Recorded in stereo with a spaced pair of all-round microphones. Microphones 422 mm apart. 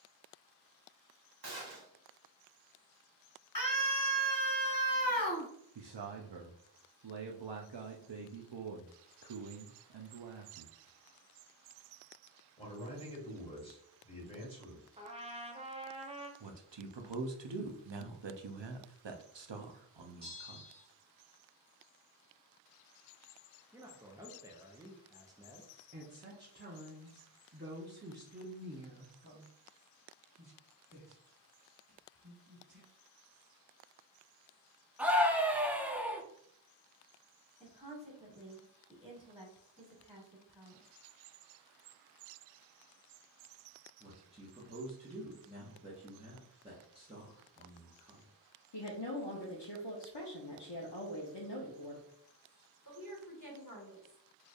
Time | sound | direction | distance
1.4 | a gunshot | 60° right (ahead or behind) | 1.6 m
3.5 | a scream | 75° left (ahead or behind) | 2.5 m
5.8 | a man speaking | 80° right | 0.6 m
12.6 | a man speaking | 15° left (ahead or behind) | 2 m
15.0 | a trumpet | 15° right (ahead or behind) | 0.6 m
16.4 | a man speaking | 80° right | 0.7 m
20.2 | a bell | 80° right | 1.6 m
23.7 | a man speaking | 10° right (ahead or behind) | 0.7 m
25.9 | a woman speaking | 25° right (ahead or behind) | 0.8 m
29.2 | a man speaking | 65° right (ahead or behind) | 2.0 m
35.0 | a scream | 5° right (ahead or behind) | 0.8 m
37.6 | a woman speaking | 15° right (ahead or behind) | 2.0 m
44.0 | a man speaking | 15° right (ahead or behind) | 1.1 m
48.7 | a woman speaking | 70° left (ahead or behind) | 0.8 m
52.9 | a woman speaking | 45° left (ahead or behind) | 1.5 m